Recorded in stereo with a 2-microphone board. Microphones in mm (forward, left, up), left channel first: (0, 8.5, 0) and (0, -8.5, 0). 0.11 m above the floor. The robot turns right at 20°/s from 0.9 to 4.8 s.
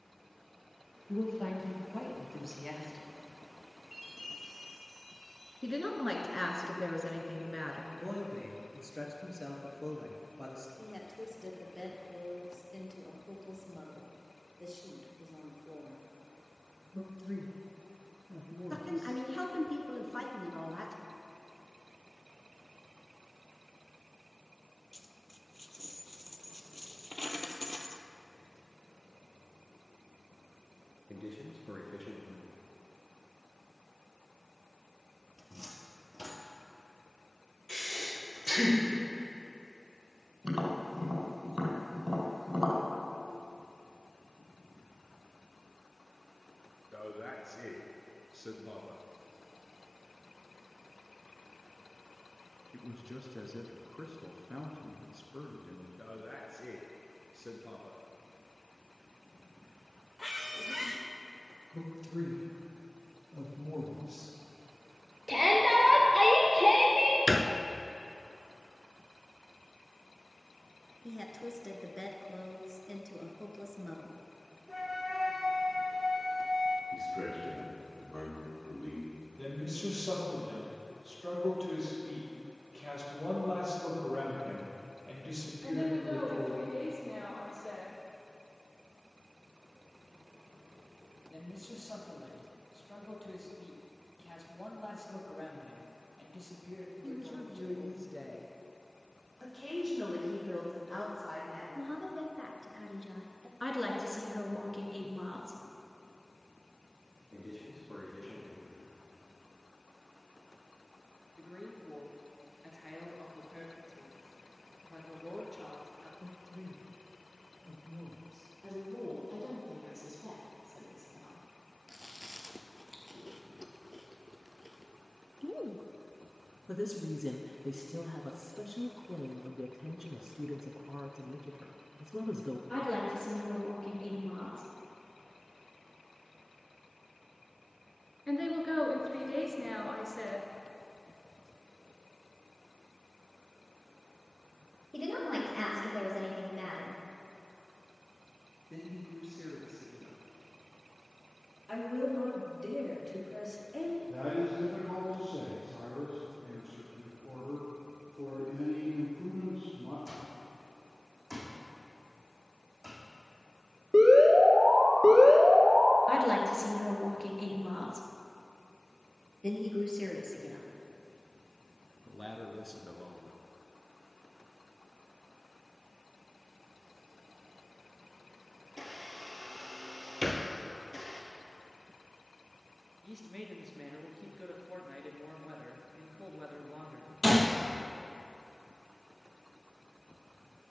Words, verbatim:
You will find him quite enthusiastic. He did not like to ask if there was anything the matter. Boldly, he stretched himself at full length while he had twisted the bedclothes into a hopeless muddle. The sheet was on the floor. Book three. Nothing, I mean, helping people and fighting and all that. Conditions for efficient movement. So that's it, said Mother. It was just as if a crystal fountain had spurted in the dark. So that's it, said Mother. Book three of Mortals. Ten dollars? Are you kidding me? He had twisted the bedclothes into a hopeless muddle. He stretched out, murmured relief. Then Mister Supplement struggled to his feet, cast one last look around him, and disappeared. I never know what it is now, I said. Then Mister Supplement struggled to his feet, cast one last look around him, and disappeared during his day. Occasionally he builds an outside net. Mother went back to Adijah. I'd like to see her walking eight miles. Conditions for efficient movement. The Great War, a tale of the perpetuity, by the Lord Charles at Book three of Mortals. As a rule, I don't think I suspect. For this reason, they still have a special claim on the attention of students of art and literature, as well as those. I'd like to see her walking eighty miles. And they will go in three days now, I said. He did not like to ask if there was anything the matter. Then he grew serious again. I will not dare to press any. That is difficult to say, Cyrus. For any improvements, not. I'd like to see her walking eight miles. Then he grew serious again. The latter listened alone. Yeast made in this manner will keep good a fortnight in warm weather, in cold weather longer.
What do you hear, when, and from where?
1.1 s a woman speaking: 10° left, 2 m; by 3.1 s 50° left, 2 m
3.9 s a chime: 20° right (ahead or behind), 3.5 m; by 6.2 s centre (ahead or behind), 3.5 m
5.6 s a woman speaking: 10° left (ahead or behind), 1.2 m
7.9 s a man speaking: 35° left (ahead or behind), 1.7 m
10.8 s a woman speaking: 35° right (ahead or behind), 1.9 m
16.9 s a man speaking: 30° left (ahead or behind), 1.3 m
18.7 s a woman speaking: 5° right (ahead or behind), 1.4 m
24.9 s a dropped coin: 45° left (ahead or behind), 0.6 m
31.1 s a man speaking: 20° right (ahead or behind), 1.3 m
35.4 s a cupboard door: 30° right (ahead or behind), 1.6 m
37.7 s breathing: 55° left (ahead or behind), 3 m
40.4 s tapping: 60° right (ahead or behind), 2.5 m
46.9 s a man speaking: 5° left (ahead or behind), 1.2 m
52.7 s a man speaking: 10° left (ahead or behind), 1.3 m
56.0 s a man speaking: 15° left (ahead or behind), 1.1 m
60.2 s a squeak: 40° right (ahead or behind), 1.8 m
61.7 s a man speaking: 35° left (ahead or behind), 2.5 m
65.3 s a shout: 10° right (ahead or behind), 2.0 m
67.3 s a thud: 30° right (ahead or behind), 0.6 m
71.0 s a woman speaking: 20° right (ahead or behind), 1.3 m
74.7 s a flute: 15° right (ahead or behind), 1.0 m
76.9 s a man speaking: 45° left (ahead or behind), 4 m
79.4 s a man speaking: 50° left (ahead or behind), 4 m
85.6 s a woman speaking: 60° left (ahead or behind), 4 m
91.3 s a man speaking: 15° right (ahead or behind), 3 m
97.0 s a woman speaking: 5° left (ahead or behind), 1.4 m
99.4 s a woman speaking: 25° left (ahead or behind), 4 m
101.8 s a woman speaking: 20° right (ahead or behind), 1.5 m
103.6 s a woman speaking: centre (ahead or behind), 1.5 m
107.3 s a man speaking: 55° left (ahead or behind), 4 m
111.4 s a woman speaking: 30° left (ahead or behind), 2 m
116.2 s a man speaking: 15° left (ahead or behind), 2.5 m
118.6 s a woman speaking: 20° left (ahead or behind), 3 m
121.9 s chewing: centre (ahead or behind), 0.7 m
126.7 s a woman speaking: 15° right (ahead or behind), 1.1 m
132.7 s a woman speaking: 50° left (ahead or behind), 2.5 m
138.3 s a woman speaking: 5° left (ahead or behind), 1.5 m
144.9 s a woman speaking: 15° left (ahead or behind), 3 m
148.7 s a woman speaking: 15° left (ahead or behind), 1.5 m
151.7 s a woman speaking: 5° right (ahead or behind), 2.5 m
154.1 s a man speaking: 55° left (ahead or behind), 3 m
160.1 s an alarm clock: 10° left (ahead or behind), 3.5 m
163.9 s an alarm: 40° right (ahead or behind), 2 m
166.1 s a woman speaking: 30° left (ahead or behind), 1.7 m
169.4 s a woman speaking: 55° left (ahead or behind), 1.9 m
172.1 s a man speaking: 5° left (ahead or behind), 1.1 m
178.7 s a blender: 50° left (ahead or behind), 1.7 m
180.2 s a thud: 35° left (ahead or behind), 1.0 m
183.0 s a man speaking: 45° right (ahead or behind), 1.6 m
187.2 s a gunshot: 30° right (ahead or behind), 1.3 m